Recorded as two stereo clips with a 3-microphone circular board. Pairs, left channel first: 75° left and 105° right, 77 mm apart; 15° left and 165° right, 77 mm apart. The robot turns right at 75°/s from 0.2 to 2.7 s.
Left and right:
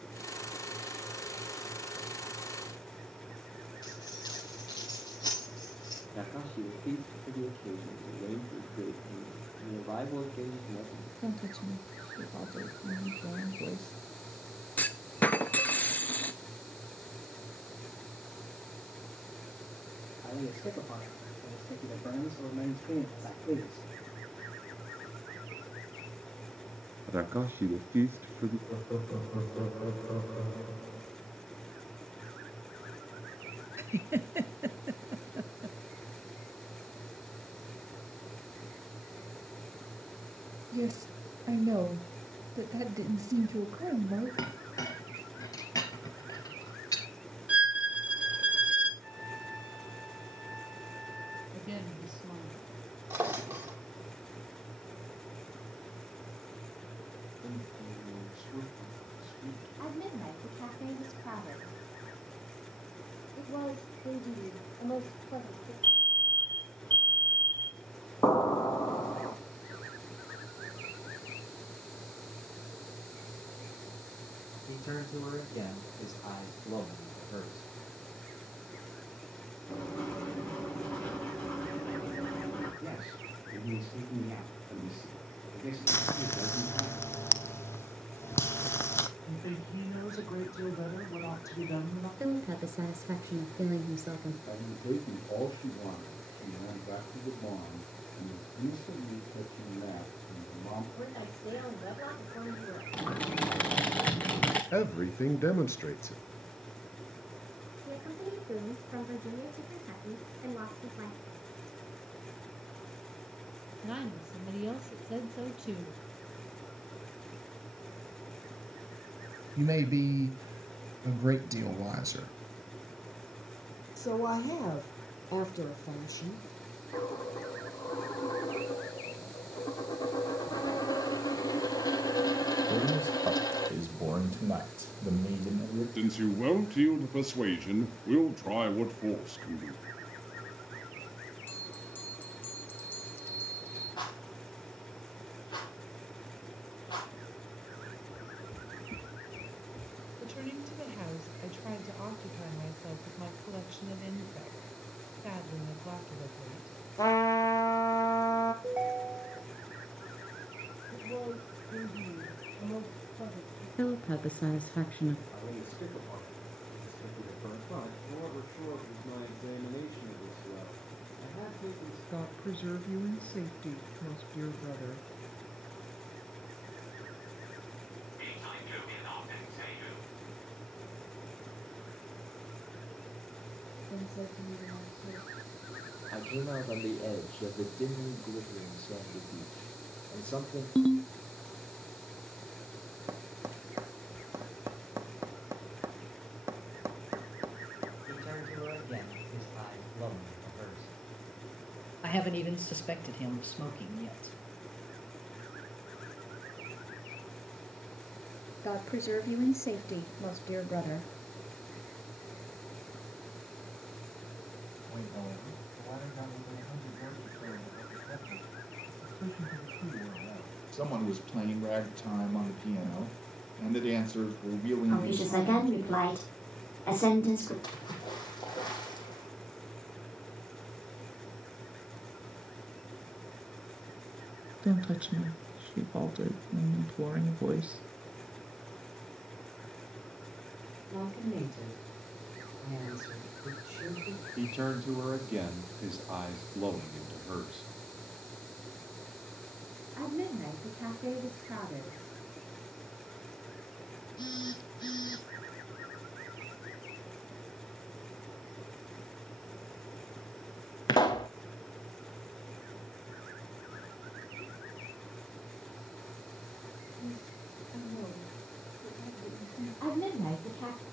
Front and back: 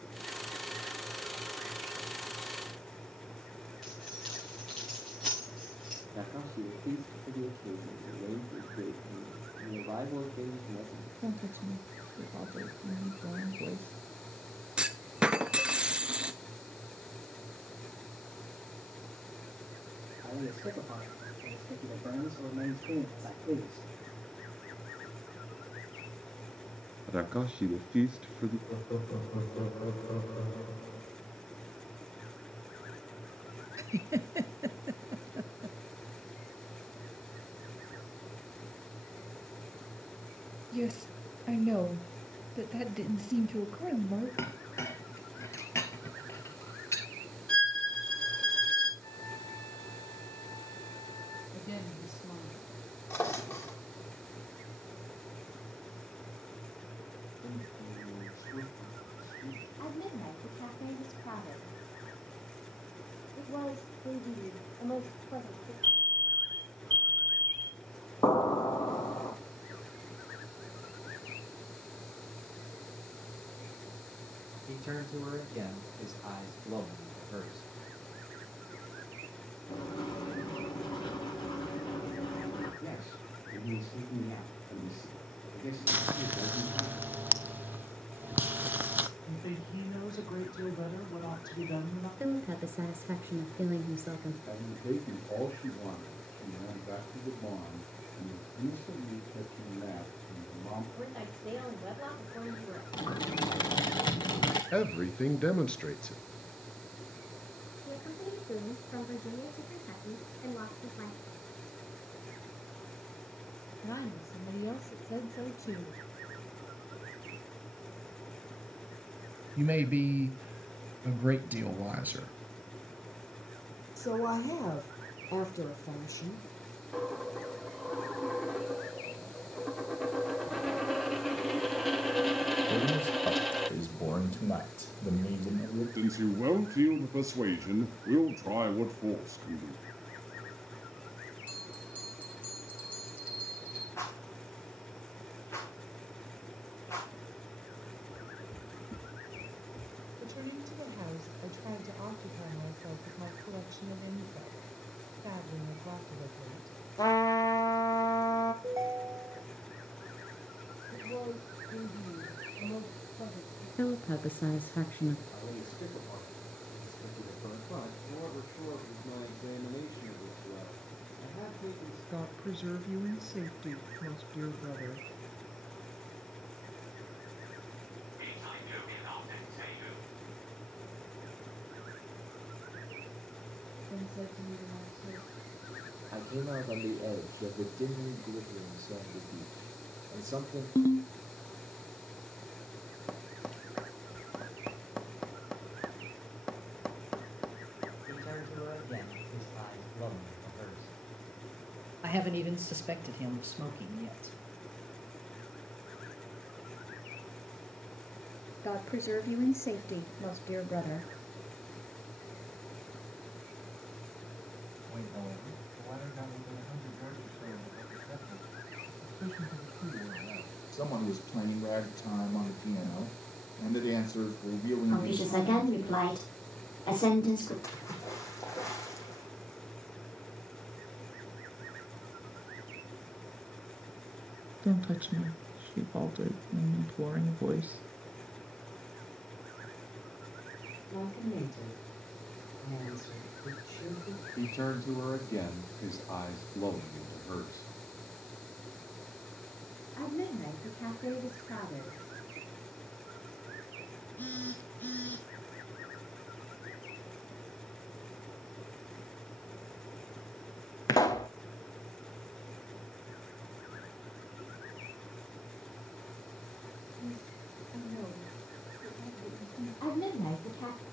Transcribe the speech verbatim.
D'accord, c'est c'est très bien fait. Il y a une secret. Mais mais Bible says nothing. Non, effectivement, je vais pas rappeler. Musique, rien, voice. I need a skip apart. I was thinking the brands or mainstream, that please. Rakashi, the feast for the... Yes, I know, but that didn't seem to occur, Mark. Again, he smiled. At midnight, the cafe was crowded. It was, indeed, a most pleasant trip. He turned to her again, his eyes glowing into hers. Yes, and he was taking me out. Let me see. I guess it's doesn't matter. You think he knows a great deal better what ought to be done with that? Philip had the satisfaction of feeling himself in... Having taken all she wanted, she ran back to the barn and was instantly catching a nap when her mom... Wouldn't I stay on wedlock according to her... Everything demonstrates it. He accompanied students from Virginia to Kentucky and lost his life there. And I know somebody else that said so too. You may be a great deal wiser. So I have, after a fashion. Agnes Park is born tonight, the maiden and the... Since you won't yield to persuasion, we'll try what force can do. Returning to the house, I tried to occupy myself with my collection of insects, sadly neglected of late. It was, indeed, a most pleasant trip. Philip had the satisfaction of... I lay a stick upon it. It was sticky to burn. But, however short was my examination of this well, I had taken... God preserve you in safety, most dear brother. Then said to me the master, I came out on the edge of the dimly glittering sandy beach, and something... He turned to her again, his eyes glowing into hers. I haven't even suspected him of smoking yet. God preserve you in safety, most dear brother. When, however, the ladder got within a hundred yards or so of the upper temple, suspicions of a coup were aroused. Someone was playing ragtime on the piano, and the dancers were wheeling... Confucius again replied, a sentence could... Don't touch me, she faltered in an imploring voice. Like a native, I answered with cheerful... He turned to her again, his eyes glowing into hers. At midnight, the cafe was crowded. Yes, I know, but that didn't seem... At midnight, the cafe...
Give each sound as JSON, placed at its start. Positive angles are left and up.
{"t": 3.8, "sound": "keys jangling", "azimuth_deg": 105, "distance_m": 7.0}
{"t": 6.1, "sound": "a man speaking", "azimuth_deg": 150, "distance_m": 3.5}
{"t": 11.2, "sound": "a woman speaking", "azimuth_deg": 155, "distance_m": 1.8}
{"t": 14.8, "sound": "a clunk", "azimuth_deg": 125, "distance_m": 0.6}
{"t": 20.2, "sound": "a man speaking", "azimuth_deg": 135, "distance_m": 6.5}
{"t": 27.1, "sound": "a man speaking", "azimuth_deg": -100, "distance_m": 1.2}
{"t": 28.7, "sound": "laughter", "azimuth_deg": 5, "distance_m": 5.0}
{"t": 33.8, "sound": "a giggle", "azimuth_deg": -145, "distance_m": 0.7}
{"t": 40.7, "sound": "a woman speaking", "azimuth_deg": -80, "distance_m": 1.7}
{"t": 44.4, "sound": "a clink", "azimuth_deg": 55, "distance_m": 1.8}
{"t": 47.5, "sound": "a violin", "azimuth_deg": -50, "distance_m": 0.9}
{"t": 49.0, "sound": "a trumpet", "azimuth_deg": -25, "distance_m": 8.0}
{"t": 51.5, "sound": "a woman speaking", "azimuth_deg": -30, "distance_m": 2.5}
{"t": 53.1, "sound": "a drawer", "azimuth_deg": -45, "distance_m": 2.5}
{"t": 57.4, "sound": "a man speaking", "azimuth_deg": -30, "distance_m": 4.0}
{"t": 59.8, "sound": "a woman speaking", "azimuth_deg": -10, "distance_m": 5.5}
{"t": 63.4, "sound": "a woman speaking", "azimuth_deg": 65, "distance_m": 4.5}
{"t": 65.8, "sound": "a fire alarm", "azimuth_deg": 45, "distance_m": 2.5}
{"t": 68.2, "sound": "an explosion", "azimuth_deg": 35, "distance_m": 1.5}
{"t": 74.7, "sound": "a man speaking", "azimuth_deg": 110, "distance_m": 4.0}
{"t": 79.7, "sound": "writing", "azimuth_deg": 5, "distance_m": 8.0}
{"t": 82.8, "sound": "a man speaking", "azimuth_deg": -30, "distance_m": 4.0}
{"t": 85.9, "sound": "frying", "azimuth_deg": 130, "distance_m": 0.6}
{"t": 89.2, "sound": "a woman speaking", "azimuth_deg": 30, "distance_m": 6.0}
{"t": 92.2, "sound": "a woman speaking", "azimuth_deg": -130, "distance_m": 1.8}
{"t": 94.5, "sound": "a man speaking", "azimuth_deg": 75, "distance_m": 5.5}
{"t": 101.0, "sound": "a woman speaking", "azimuth_deg": 115, "distance_m": 7.5}
{"t": 102.9, "sound": "typing on a keyboard", "azimuth_deg": 0, "distance_m": 1.6}
{"t": 104.7, "sound": "a man speaking", "azimuth_deg": 80, "distance_m": 1.3}
{"t": 107.9, "sound": "a woman speaking", "azimuth_deg": -45, "distance_m": 5.0}
{"t": 113.8, "sound": "a woman speaking", "azimuth_deg": -25, "distance_m": 2.5}
{"t": 119.6, "sound": "a man speaking", "azimuth_deg": -110, "distance_m": 1.6}
{"t": 124.0, "sound": "a woman speaking", "azimuth_deg": 45, "distance_m": 2.5}
{"t": 126.9, "sound": "a dropped coin", "azimuth_deg": 105, "distance_m": 0.9}
{"t": 132.7, "sound": "a man speaking", "azimuth_deg": -45, "distance_m": 3.0}
{"t": 135.9, "sound": "a man speaking", "azimuth_deg": 170, "distance_m": 1.6}
{"t": 141.5, "sound": "a bell", "azimuth_deg": 135, "distance_m": 2.0}
{"t": 144.0, "sound": "a rattle", "azimuth_deg": 70, "distance_m": 5.5}
{"t": 148.1, "sound": "footsteps", "azimuth_deg": 0, "distance_m": 8.5}
{"t": 150.2, "sound": "a woman speaking", "azimuth_deg": 175, "distance_m": 2.5}
{"t": 157.0, "sound": "a trumpet", "azimuth_deg": 40, "distance_m": 1.6}
{"t": 158.6, "sound": "a ringtone", "azimuth_deg": -170, "distance_m": 1.0}
{"t": 160.9, "sound": "a woman speaking", "azimuth_deg": 5, "distance_m": 4.0}
{"t": 163.8, "sound": "a woman speaking", "azimuth_deg": 30, "distance_m": 1.2}
{"t": 165.3, "sound": "a man speaking", "azimuth_deg": 15, "distance_m": 6.5}
{"t": 167.7, "sound": "a man speaking", "azimuth_deg": 40, "distance_m": 3.0}
{"t": 172.1, "sound": "a woman speaking", "azimuth_deg": 115, "distance_m": 1.4}
{"t": 178.2, "sound": "whispering", "azimuth_deg": 135, "distance_m": 5.5}
{"t": 183.9, "sound": "a woman speaking", "azimuth_deg": 120, "distance_m": 5.0}
{"t": 186.1, "sound": "a man speaking", "azimuth_deg": 150, "distance_m": 3.0}
{"t": 190.8, "sound": "a ringtone", "azimuth_deg": 5, "distance_m": 0.5}
{"t": 193.1, "sound": "tapping", "azimuth_deg": -65, "distance_m": 0.7}
{"t": 198.1, "sound": "a man speaking", "azimuth_deg": -35, "distance_m": 4.5}
{"t": 202.0, "sound": "a man speaking", "azimuth_deg": 140, "distance_m": 2.5}
{"t": 208.6, "sound": "a woman speaking", "azimuth_deg": 45, "distance_m": 1.7}
{"t": 214.9, "sound": "a man speaking", "azimuth_deg": 115, "distance_m": 9.0}
{"t": 220.7, "sound": "a man speaking", "azimuth_deg": 0, "distance_m": 3.0}
{"t": 224.9, "sound": "a woman speaking", "azimuth_deg": 15, "distance_m": 7.5}
{"t": 227.6, "sound": "a splash", "azimuth_deg": 60, "distance_m": 5.5}
{"t": 234.6, "sound": "a woman speaking", "azimuth_deg": -145, "distance_m": 1.2}
{"t": 240.9, "sound": "a woman speaking", "azimuth_deg": -25, "distance_m": 7.0}
{"t": 244.4, "sound": "a man speaking", "azimuth_deg": -25, "distance_m": 3.5}
{"t": 250.0, "sound": "a woman speaking", "azimuth_deg": -40, "distance_m": 6.0}
{"t": 254.2, "sound": "a phone buzzing", "azimuth_deg": 80, "distance_m": 2.0}
{"t": 260.9, "sound": "a pop", "azimuth_deg": 50, "distance_m": 1.4}
{"t": 267.0, "sound": "a woman speaking", "azimuth_deg": 90, "distance_m": 5.0}
{"t": 269.8, "sound": "a woman speaking", "azimuth_deg": 15, "distance_m": 3.0}